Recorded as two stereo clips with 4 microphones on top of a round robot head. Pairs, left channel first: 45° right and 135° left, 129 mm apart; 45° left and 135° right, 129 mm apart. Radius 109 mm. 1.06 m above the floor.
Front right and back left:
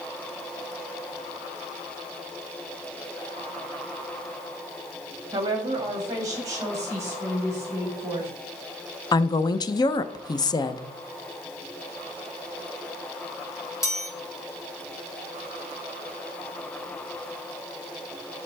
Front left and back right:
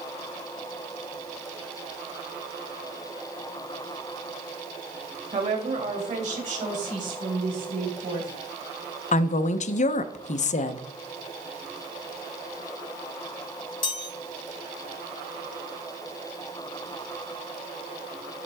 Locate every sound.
5.3 s a woman speaking: 170° right, 1.8 m; by 8.3 s 155° right, 4.5 m
9.1 s a woman speaking: 15° left, 0.6 m
13.8 s a chime: 20° left, 4 m